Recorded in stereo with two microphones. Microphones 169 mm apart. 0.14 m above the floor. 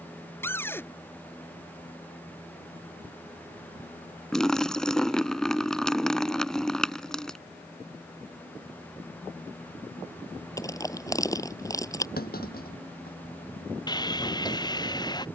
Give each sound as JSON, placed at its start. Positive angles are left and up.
{"t": 0.4, "sound": "a cupboard door", "side_deg": 15}
{"t": 4.3, "sound": "a splash", "side_deg": 5}
{"t": 10.6, "sound": "crushing", "side_deg": 20}
{"t": 12.2, "sound": "a clunk", "side_deg": 65}
{"t": 13.9, "sound": "sawing", "side_deg": 25}